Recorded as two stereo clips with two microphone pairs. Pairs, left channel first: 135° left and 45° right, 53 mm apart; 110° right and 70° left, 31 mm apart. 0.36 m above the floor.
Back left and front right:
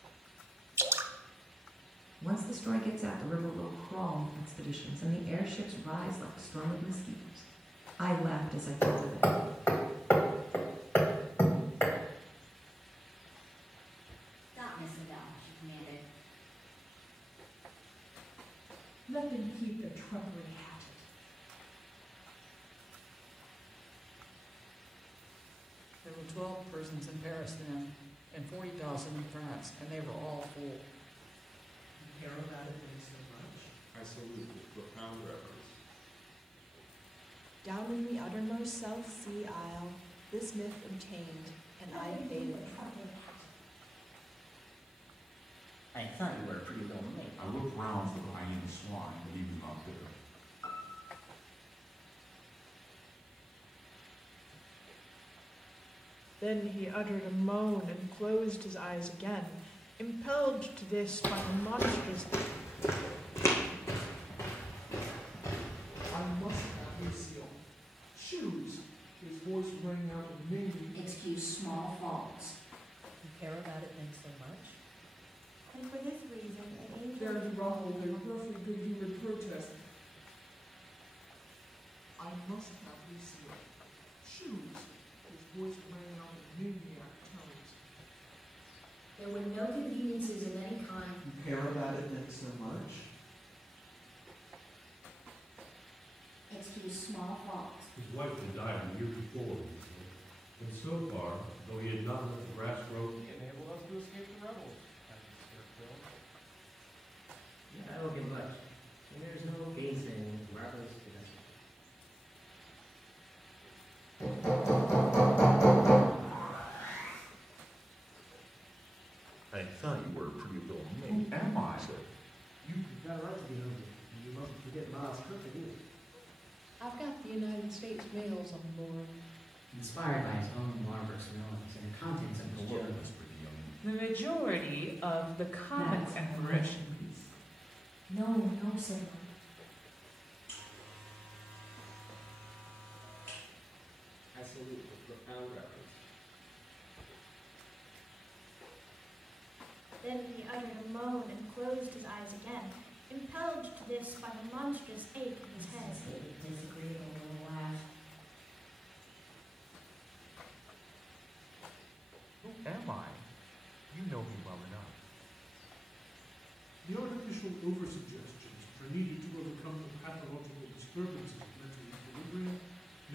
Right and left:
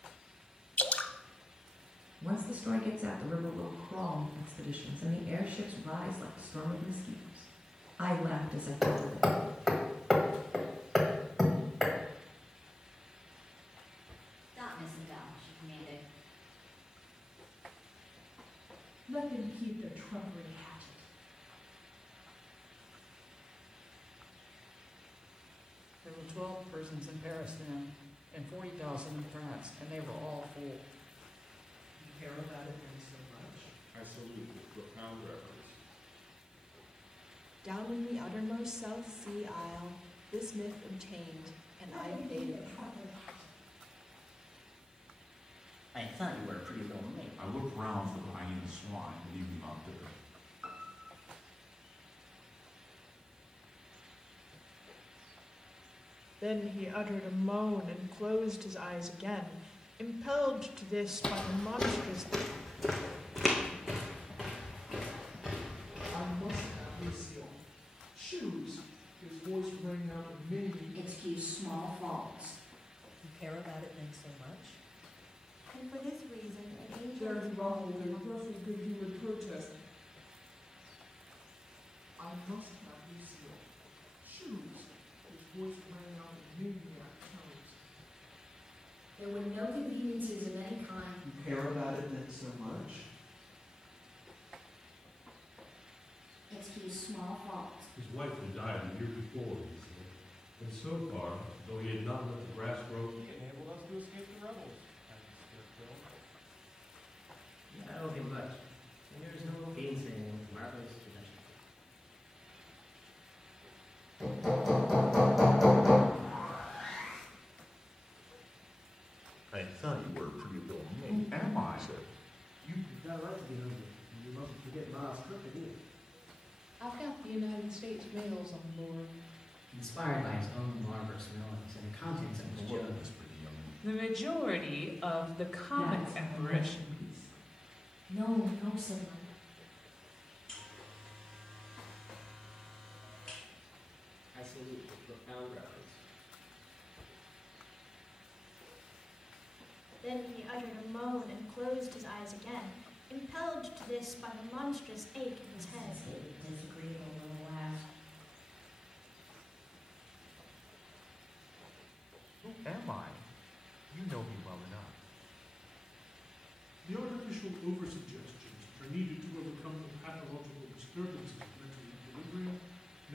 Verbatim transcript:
Once the story gets out, the river will crawl expeditions, and the airships rise like a storm of mosquitoes. I laughed as I thought of it. Stop, Miss Adele, she commanded. Let them keep their trumpery hatchet. There were twelve persons in Paris then, and forty thousand in France, and they were all full. You care about it so much? I salute with profound reverence. Down in the uttermost South Sea Isle, this myth obtained, and I paid it. I thought you were a pretty little maid. I looked round for the hanging swan, but even not there. Then he uttered a moan and closed his eyes again, impelled to this by the monstrous. I must have Lucille. Choose. His voice rang out of me. Excuse small faults. You care about it then so much? And for this reason, an angel... There's ruffled and ruffled good-humored protest. I must have Lucille. Choose. His voice rang out of maniac tones. There were no conveniences of any kind. You care about it then so much? Excuse small faults. His wife had died the year before, and so far, though he had not let the grass grow, he enabled us to escape the rebels. Yeah, I don't get much. And there's no gainsaying Marvelous I thought you were a pretty little maid. Who am I? You've got a right to be hungry. You mustn't forget Miles Cook again. I've got the United States mails on board. Inspired by his own marvelous knowledge and the contents of the world. The majority of the common apparitions. No, no, sir. I salute with profound reverence. Then he uttered a moan and closed his eyes again, impelled to this by the monstrous ache of his head. Disagreeable little laugh. Who am I? You know me well enough. The artificial oversuggestions are needed to overcome the pathological disturbances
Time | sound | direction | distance
0.8 | dripping | 70° right | 0.7 m
2.2 | a woman speaking | 50° left | 1.8 m
8.8 | hammering | 165° left | 1.6 m
14.6 | a woman speaking | 175° left | 5.5 m
19.1 | a woman speaking | 115° left | 4.5 m
26.0 | a woman speaking | 55° left | 1.1 m
32.0 | a woman speaking | 150° left | 4.5 m
33.9 | a man speaking | 65° left | 3 m
37.6 | a woman speaking | 45° left | 0.8 m
41.9 | a woman speaking | 150° left | 4.5 m
45.9 | a man speaking | 150° left | 1.9 m
47.4 | a man speaking | 140° left | 3.5 m
50.6 | a piano | 125° left | 1.2 m
56.4 | a woman speaking | 115° left | 0.8 m
61.2 | footsteps | 165° right | 0.8 m
66.1 | a woman speaking | 155° left | 5.5 m
70.9 | a woman speaking | 125° left | 4.5 m
73.2 | a woman speaking | 20° right | 1.0 m
75.7 | a woman speaking | 10° right | 1.2 m
77.2 | a woman speaking | 165° left | 4 m
82.2 | a woman speaking | 70° left | 3 m
89.2 | a woman speaking | 80° left | 3.5 m
91.2 | a woman speaking | 135° left | 2.5 m
96.5 | a woman speaking | 160° left | 5.5 m
98.0 | a man speaking | straight behind | 6 m
103.2 | a man speaking | 70° left | 2.5 m
107.7 | a man speaking | 155° left | 4.5 m
114.2 | hammering | 160° left | 5 m
116.1 | a zipper | 175° right | 5 m
119.5 | a man speaking | 30° left | 1.0 m
121.1 | a man speaking | 165° right | 2.5 m
122.9 | a man speaking | 55° left | 1.9 m
126.8 | a woman speaking | 40° left | 1.4 m
129.7 | a man speaking | 175° left | 4 m
132.4 | a man speaking | 125° left | 1.7 m
133.8 | a woman speaking | 170° left | 1.3 m
135.8 | a woman speaking | 150° left | 4.5 m
138.1 | a woman speaking | 155° left | 2 m
140.5 | a buzzer | 175° left | 4.5 m
144.3 | a man speaking | 175° right | 5 m
150.0 | a woman speaking | 15° right | 1.2 m
155.6 | a woman speaking | 105° left | 2 m
162.4 | a man speaking | 30° right | 1.0 m
166.8 | a man speaking | 145° left | 3 m